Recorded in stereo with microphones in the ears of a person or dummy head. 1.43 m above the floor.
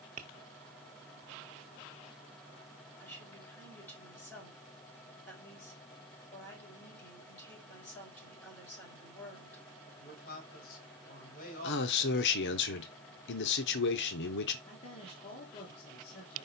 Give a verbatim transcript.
I should be kinder to myself. At least, were I to leave you and take myself to the other side of the world. Your paths are way off. Ah, sir, she answered, in the situation in which I banish all hopes on the subject.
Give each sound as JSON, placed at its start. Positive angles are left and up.
{"t": 0.2, "sound": "tapping", "side_deg": -35, "distance_m": 0.6}
{"t": 3.0, "sound": "a woman speaking", "side_deg": 15, "distance_m": 5.0}
{"t": 10.0, "sound": "a man speaking", "side_deg": 50, "distance_m": 4.0}
{"t": 11.6, "sound": "a man speaking", "side_deg": 60, "distance_m": 0.8}
{"t": 14.7, "sound": "a woman speaking", "side_deg": 35, "distance_m": 1.6}